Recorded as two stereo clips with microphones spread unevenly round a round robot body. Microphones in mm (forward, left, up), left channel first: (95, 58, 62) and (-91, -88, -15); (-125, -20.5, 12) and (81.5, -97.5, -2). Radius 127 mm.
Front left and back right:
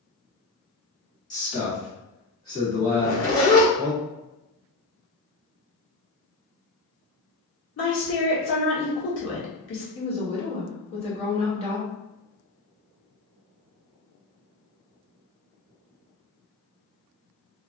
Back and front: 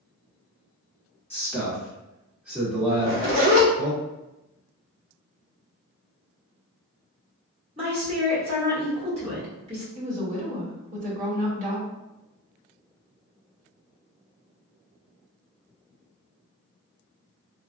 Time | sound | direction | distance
1.3 | a man speaking | 90° left | 1.3 m
2.9 | a zipper | 35° right | 1.4 m
7.8 | a woman speaking | 20° left | 1.2 m
9.9 | a woman speaking | 35° right | 1.4 m